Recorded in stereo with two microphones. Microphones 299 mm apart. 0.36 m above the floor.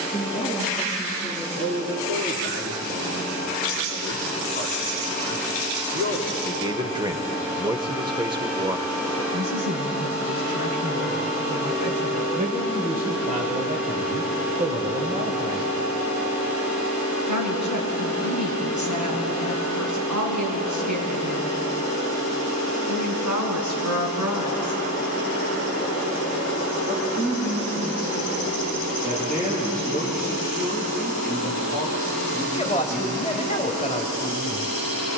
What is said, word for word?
He gave it a drink, moistened his face with water. Missus Elizabeth regularly uses plasma mechanism for lower molecules. Harvey checked with the heat and sat on the bed. Of course, all getting scared of him. They didn't follow us for our brides. That man who works security in the park. Yeah, boss, you never know what I see.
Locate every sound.
0.1 s a woman speaking: 30° right (ahead or behind), 5.5 m; by 1.5 s 15° right (ahead or behind), 4.5 m
1.6 s a man speaking: 50° right (ahead or behind), 4.5 m
6.5 s a man speaking: 15° right (ahead or behind), 1.0 m
9.3 s a woman speaking: 60° right (ahead or behind), 4.5 m
12.3 s a man speaking: 30° right (ahead or behind), 1.7 m
17.3 s a woman speaking: 70° right (ahead or behind), 4.5 m
22.9 s a woman speaking: 75° right (ahead or behind), 3.5 m
26.9 s a man speaking: 30° right (ahead or behind), 8.5 m
32.5 s a woman speaking: 25° left (ahead or behind), 1.6 m